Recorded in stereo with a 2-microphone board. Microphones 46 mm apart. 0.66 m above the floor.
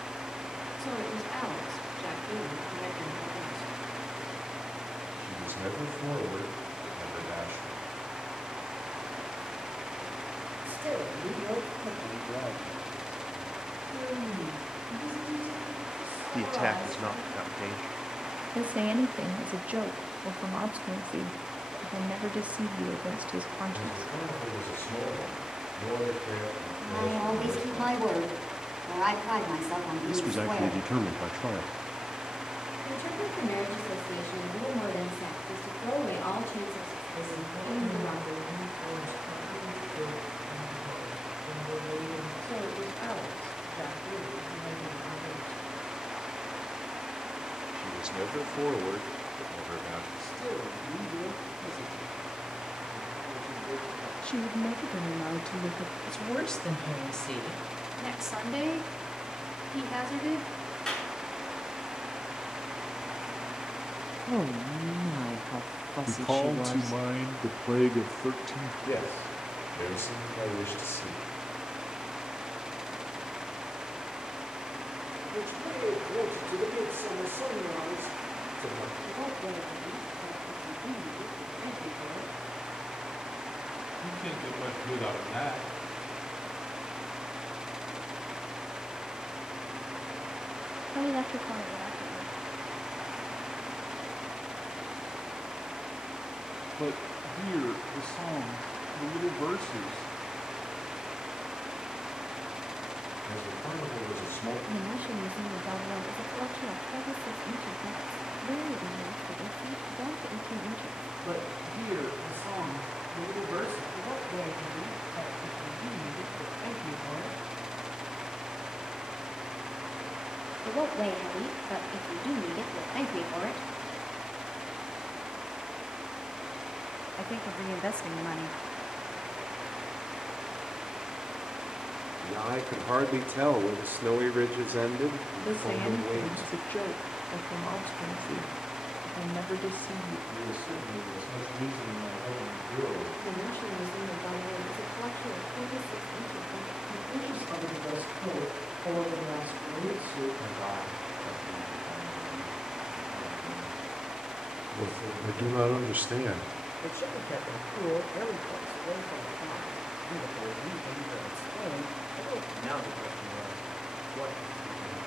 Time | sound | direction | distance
0.8 | a woman speaking | 10° left (ahead or behind) | 2.5 m
5.2 | a man speaking | 65° right (ahead or behind) | 3.5 m
10.7 | a man speaking | 55° right (ahead or behind) | 2.5 m
12.0 | a man speaking | 45° left (ahead or behind) | 1.0 m
13.8 | a woman speaking | 55° right (ahead or behind) | 6.5 m
16.3 | a man speaking | 10° right (ahead or behind) | 0.6 m
18.6 | a woman speaking | 35° right (ahead or behind) | 0.9 m
23.7 | a man speaking | 65° left (ahead or behind) | 5 m
26.8 | a woman speaking | 10° right (ahead or behind) | 4.5 m
30.1 | a man speaking | 15° right (ahead or behind) | 0.8 m
32.8 | a woman speaking | 55° left (ahead or behind) | 4 m
37.1 | a woman speaking | 85° right | 7 m
42.4 | a woman speaking | 30° left (ahead or behind) | 3 m
47.8 | a man speaking | 20° right (ahead or behind) | 1.5 m
50.2 | a man speaking | 10° left (ahead or behind) | 2.5 m
54.2 | a woman speaking | 25° left (ahead or behind) | 1.0 m
56.0 | a woman speaking | 20° left (ahead or behind) | 2.5 m
58.0 | a woman speaking | 15° right (ahead or behind) | 1.6 m
60.9 | a clap | 10° left (ahead or behind) | 6.5 m
64.3 | a woman speaking | 5° right (ahead or behind) | 0.6 m
66.1 | a man speaking | centre (ahead or behind) | 0.7 m
68.8 | a man speaking | 75° left (ahead or behind) | 3 m
75.3 | a man speaking | 80° right | 7 m
79.0 | a woman speaking | 70° right (ahead or behind) | 5.5 m
84.0 | a man speaking | 15° left (ahead or behind) | 3.5 m
91.0 | a woman speaking | 30° right (ahead or behind) | 0.7 m
96.8 | a man speaking | 20° left (ahead or behind) | 1.1 m
103.3 | a man speaking | 70° left (ahead or behind) | 4 m
104.7 | a woman speaking | 40° right (ahead or behind) | 1.0 m
111.2 | a man speaking | 55° right (ahead or behind) | 4.5 m
113.9 | a woman speaking | 45° left (ahead or behind) | 4.5 m
120.7 | a woman speaking | 15° left (ahead or behind) | 1.6 m
127.2 | a woman speaking | 25° left (ahead or behind) | 0.6 m
132.2 | a man speaking | 50° right (ahead or behind) | 1.3 m
135.4 | a woman speaking | 45° left (ahead or behind) | 1.0 m
140.3 | a man speaking | 35° right (ahead or behind) | 8 m
143.2 | a woman speaking | 60° left (ahead or behind) | 2.5 m
146.9 | a woman speaking | 45° right (ahead or behind) | 7 m
150.4 | a man speaking | 60° right (ahead or behind) | 5 m
154.8 | a man speaking | 40° right (ahead or behind) | 1.3 m
156.8 | a man speaking | 70° left (ahead or behind) | 1.9 m
162.5 | a man speaking | 20° right (ahead or behind) | 2.5 m